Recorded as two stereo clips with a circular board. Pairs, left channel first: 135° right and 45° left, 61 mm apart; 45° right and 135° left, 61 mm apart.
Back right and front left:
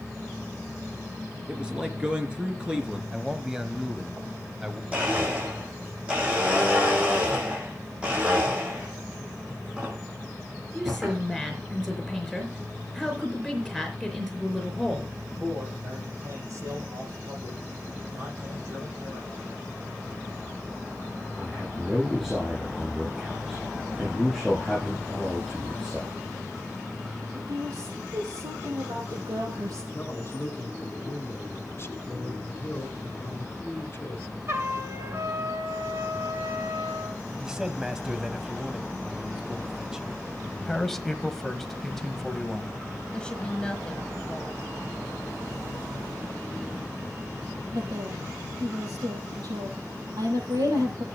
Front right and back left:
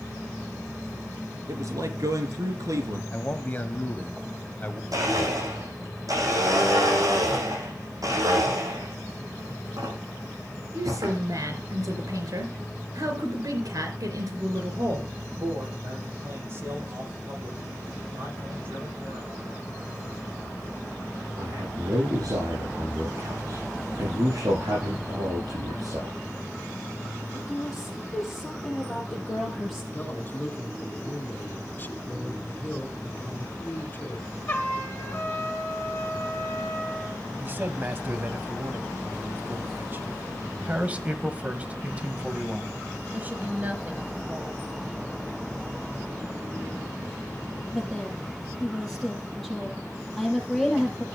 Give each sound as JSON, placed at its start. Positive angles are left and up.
{"t": 1.5, "sound": "a man speaking", "azimuth_deg": 120, "distance_m": 3.0}
{"t": 3.1, "sound": "a man speaking", "azimuth_deg": -25, "distance_m": 1.1}
{"t": 4.9, "sound": "a blender", "azimuth_deg": 115, "distance_m": 9.5}
{"t": 10.7, "sound": "a woman speaking", "azimuth_deg": 130, "distance_m": 4.0}
{"t": 15.4, "sound": "a man speaking", "azimuth_deg": 85, "distance_m": 8.5}
{"t": 21.4, "sound": "a man speaking", "azimuth_deg": 130, "distance_m": 8.0}
{"t": 27.3, "sound": "a woman speaking", "azimuth_deg": 50, "distance_m": 5.5}
{"t": 29.9, "sound": "a man speaking", "azimuth_deg": -90, "distance_m": 2.0}
{"t": 34.5, "sound": "a trumpet", "azimuth_deg": 10, "distance_m": 3.0}
{"t": 37.4, "sound": "a man speaking", "azimuth_deg": 115, "distance_m": 1.1}
{"t": 40.6, "sound": "a man speaking", "azimuth_deg": 145, "distance_m": 1.3}
{"t": 43.1, "sound": "a woman speaking", "azimuth_deg": 165, "distance_m": 1.7}
{"t": 47.7, "sound": "a woman speaking", "azimuth_deg": 45, "distance_m": 6.0}